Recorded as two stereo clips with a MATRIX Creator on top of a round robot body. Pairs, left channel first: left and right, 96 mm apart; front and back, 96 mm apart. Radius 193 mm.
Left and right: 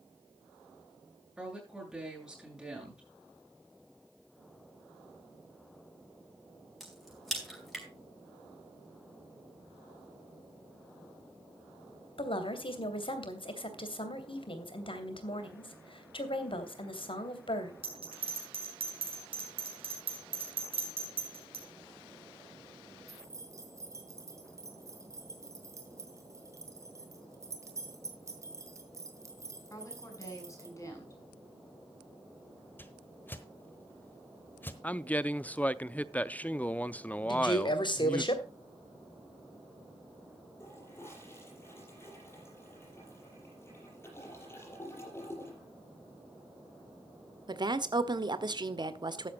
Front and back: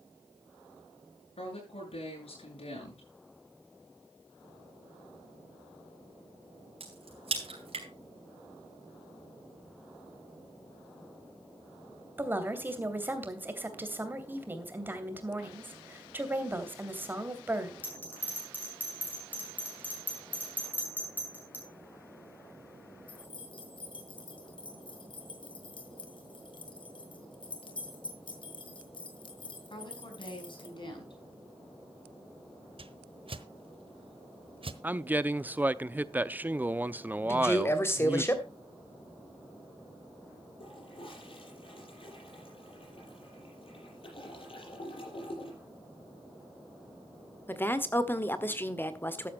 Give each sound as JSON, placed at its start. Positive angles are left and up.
{"t": 1.4, "sound": "a woman speaking", "azimuth_deg": -5, "distance_m": 9.5}
{"t": 6.8, "sound": "a crack", "azimuth_deg": 180, "distance_m": 5.0}
{"t": 12.2, "sound": "a woman speaking", "azimuth_deg": 110, "distance_m": 3.0}
{"t": 17.8, "sound": "a bell", "azimuth_deg": -70, "distance_m": 6.0}
{"t": 23.1, "sound": "keys jangling", "azimuth_deg": -30, "distance_m": 3.0}
{"t": 29.7, "sound": "a woman speaking", "azimuth_deg": 35, "distance_m": 6.5}
{"t": 32.8, "sound": "a whoosh", "azimuth_deg": 160, "distance_m": 1.2}
{"t": 34.8, "sound": "a man speaking", "azimuth_deg": 140, "distance_m": 0.9}
{"t": 37.2, "sound": "a man speaking", "azimuth_deg": 60, "distance_m": 3.0}
{"t": 40.6, "sound": "a toilet flushing", "azimuth_deg": 25, "distance_m": 6.5}
{"t": 47.5, "sound": "a woman speaking", "azimuth_deg": -65, "distance_m": 1.8}